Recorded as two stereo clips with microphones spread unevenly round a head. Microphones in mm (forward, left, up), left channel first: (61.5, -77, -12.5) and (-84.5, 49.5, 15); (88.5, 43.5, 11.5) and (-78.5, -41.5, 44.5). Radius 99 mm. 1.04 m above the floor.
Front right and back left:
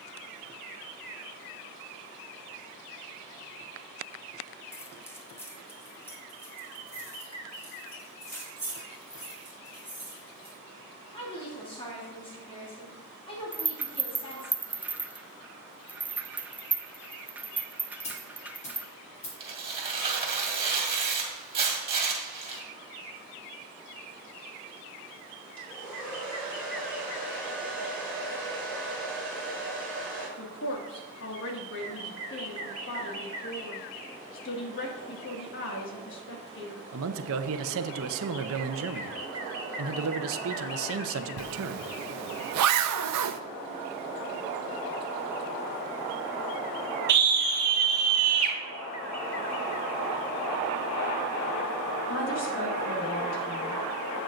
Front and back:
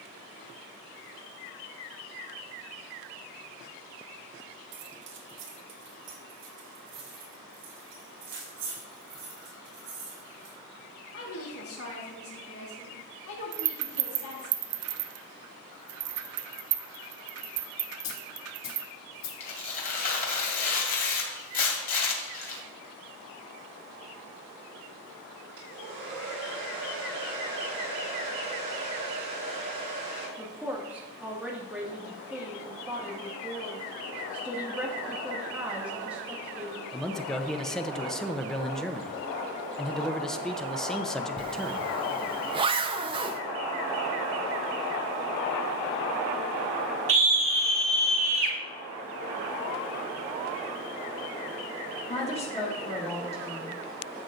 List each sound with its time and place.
4.7 s keys jangling: 120° right, 1.0 m
11.1 s a woman speaking: 25° left, 3 m
13.5 s a rattle: 135° right, 0.6 m
18.0 s a dropped coin: 20° left, 2.5 m
19.4 s tearing paper: 80° left, 2 m
25.6 s a hair dryer: 125° right, 4 m
30.4 s a woman speaking: 65° right, 2.0 m
36.9 s a man speaking: 110° left, 0.6 m
41.4 s a zipper: 140° left, 0.6 m
47.1 s a scream: 175° right, 2.5 m
52.1 s a woman speaking: 35° right, 3 m